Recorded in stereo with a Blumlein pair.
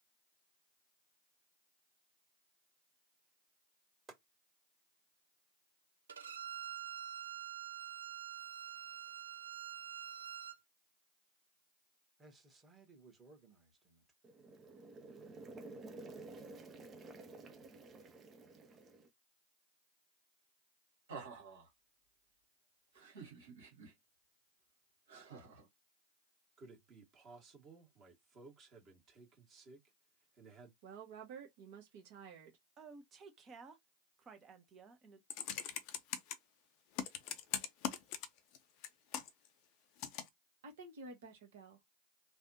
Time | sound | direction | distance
4.1 | chopping | 20° right | 1.9 m
6.1 | a violin | 70° right | 0.6 m
12.2 | a man speaking | 15° right | 1.4 m
14.2 | boiling | 25° right | 0.6 m
21.1 | laughter | 60° right | 1.9 m
26.6 | a man speaking | 30° right | 1.7 m
30.8 | a woman speaking | 50° right | 1.4 m
32.8 | a woman speaking | 25° right | 0.9 m
35.3 | typing on a keyboard | 40° left | 0.5 m
40.6 | a woman speaking | 55° right | 1.4 m